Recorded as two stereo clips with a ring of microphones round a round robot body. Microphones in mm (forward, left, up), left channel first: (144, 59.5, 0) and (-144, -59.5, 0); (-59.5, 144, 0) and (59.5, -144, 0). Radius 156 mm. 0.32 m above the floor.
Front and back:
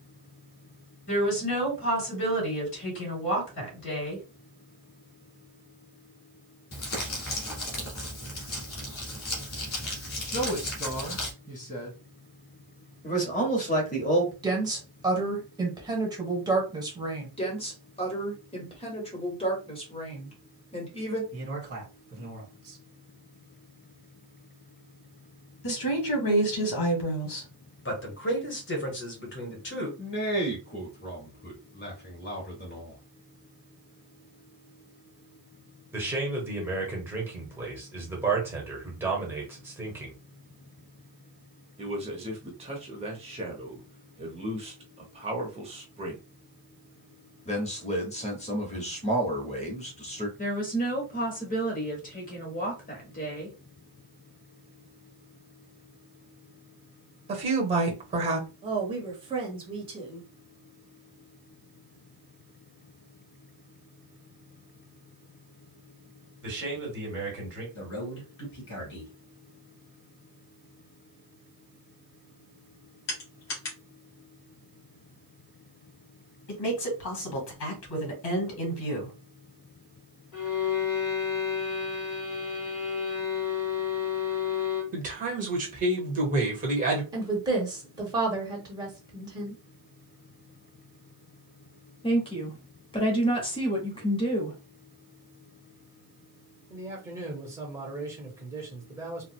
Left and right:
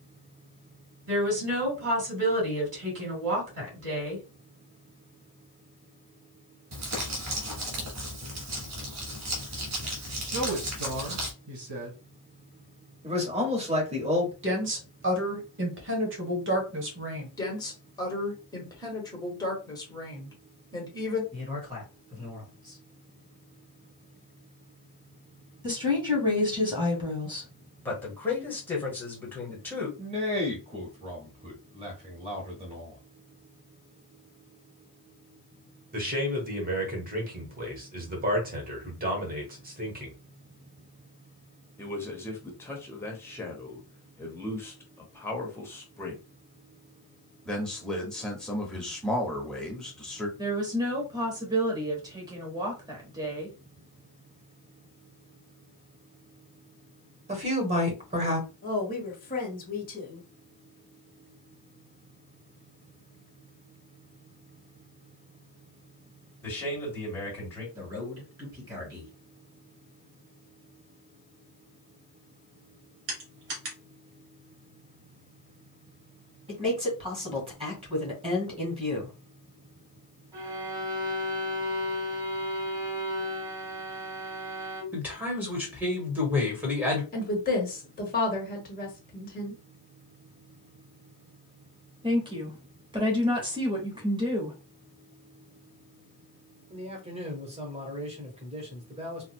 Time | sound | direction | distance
1.1 | a woman speaking | 25° right | 3 m
6.7 | crumpling | 25° right | 1.3 m
10.3 | a man speaking | 40° right | 2.0 m
13.0 | a man speaking | 15° right | 1.1 m
14.4 | a woman speaking | 85° right | 1.2 m
17.4 | a woman speaking | 55° left | 1.1 m
21.3 | a man speaking | 130° right | 1.5 m
25.6 | a woman speaking | 5° left | 1.8 m
27.9 | a man speaking | 35° left | 1.3 m
30.0 | a man speaking | 10° right | 1.0 m
35.9 | a man speaking | 85° right | 1.1 m
41.8 | a man speaking | straight behind | 0.8 m
47.5 | a man speaking | 30° left | 0.9 m
50.4 | a woman speaking | 5° right | 1.0 m
57.3 | a woman speaking | 110° right | 1.1 m
58.6 | a woman speaking | 145° left | 1.0 m
66.4 | a man speaking | 170° right | 1.8 m
67.8 | a man speaking | 10° left | 2.5 m
73.1 | crushing | 15° right | 1.9 m
76.5 | a man speaking | straight ahead | 2 m
80.3 | a violin | 5° left | 2.0 m
84.9 | a man speaking | 145° right | 1.3 m
87.1 | a woman speaking | 135° left | 1.3 m
92.0 | a woman speaking | 20° right | 0.9 m
96.7 | a man speaking | 95° right | 1.1 m